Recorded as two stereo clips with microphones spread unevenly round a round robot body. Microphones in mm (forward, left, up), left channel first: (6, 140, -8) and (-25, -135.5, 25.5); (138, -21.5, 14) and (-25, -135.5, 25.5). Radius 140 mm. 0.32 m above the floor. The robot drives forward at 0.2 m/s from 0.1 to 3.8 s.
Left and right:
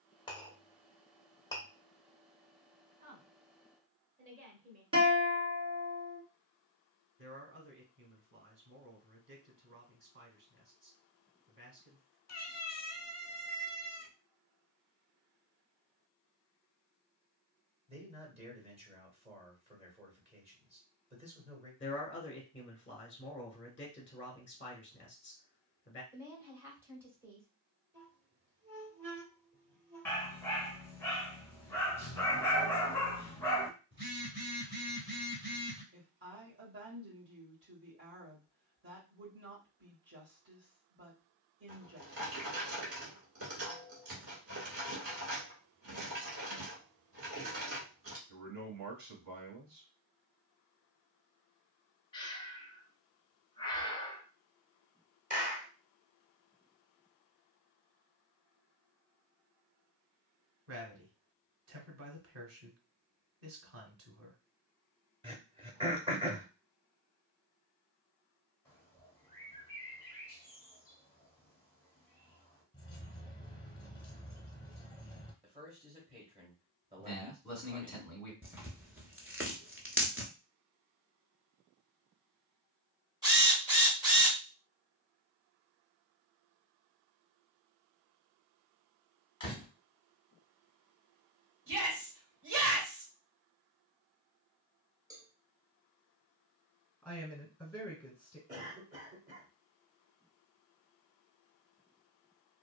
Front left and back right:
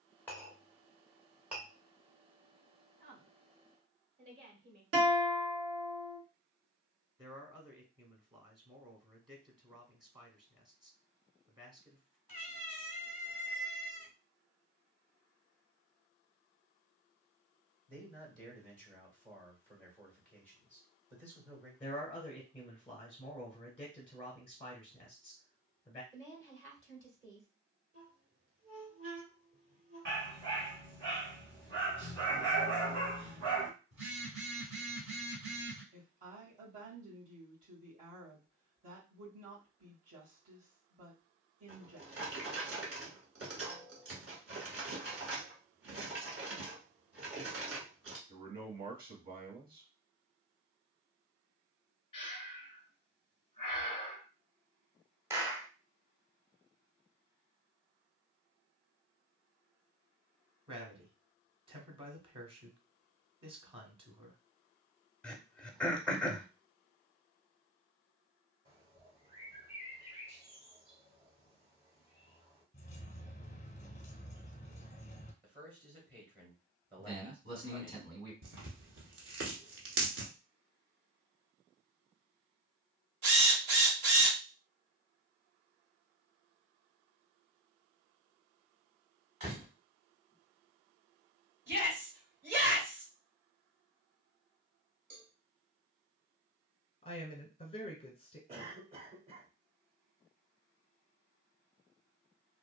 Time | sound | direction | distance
0.3 | a clink | 90° left | 0.8 m
3.0 | a woman speaking | 145° right | 1.0 m
4.9 | a guitar | 170° right | 1.3 m
7.2 | a man speaking | 90° right | 1.1 m
12.3 | a cat meowing | 105° left | 0.7 m
17.9 | a man speaking | 160° right | 1.3 m
21.8 | a man speaking | 105° left | 1.0 m
26.1 | a woman speaking | straight behind | 1.2 m
27.9 | a squeak | 150° right | 1.9 m
30.1 | a dog barking | 165° left | 0.7 m
33.9 | a phone buzzing | 150° right | 2 m
35.9 | a woman speaking | 130° right | 1.7 m
41.7 | a drawer | 135° right | 1.4 m
48.3 | a man speaking | 110° right | 1.6 m
52.1 | breathing | 50° left | 0.6 m
55.3 | a clap | 80° right | 0.7 m
60.7 | a man speaking | 95° right | 1.0 m
65.2 | throat clearing | 35° right | 0.6 m
68.7 | a bird | 145° left | 1.1 m
72.7 | keys jangling | 30° left | 0.7 m
75.4 | a man speaking | 135° right | 1.3 m
77.0 | a man speaking | 160° left | 1.9 m
78.4 | tearing paper | straight behind | 0.7 m
83.2 | a drill | 175° right | 1.4 m
89.4 | a door slam | 150° left | 1.2 m
91.7 | a shout | 135° right | 2 m
95.1 | a cowbell | 175° right | 0.6 m
97.0 | a woman speaking | 15° left | 1.0 m
98.5 | a cough | 135° right | 1.0 m